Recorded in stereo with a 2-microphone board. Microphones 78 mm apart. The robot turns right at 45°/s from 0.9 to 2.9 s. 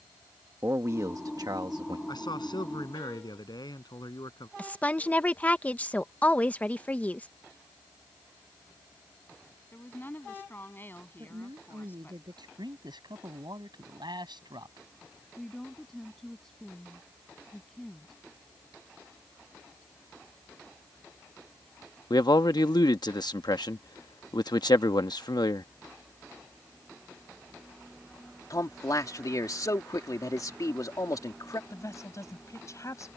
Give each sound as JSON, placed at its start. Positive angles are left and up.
{"t": 0.6, "sound": "a man speaking", "azimuth_deg": -135}
{"t": 2.1, "sound": "a man speaking", "azimuth_deg": 70}
{"t": 4.6, "sound": "a woman speaking", "side_deg": 20}
{"t": 9.7, "sound": "a woman speaking", "side_deg": 30}
{"t": 11.2, "sound": "a woman speaking", "side_deg": -70}
{"t": 12.6, "sound": "a man speaking", "side_deg": -85}
{"t": 15.4, "sound": "a woman speaking", "side_deg": 5}
{"t": 22.1, "sound": "a man speaking", "side_deg": 70}
{"t": 28.5, "sound": "a man speaking", "side_deg": 55}
{"t": 31.7, "sound": "a woman speaking", "side_deg": 45}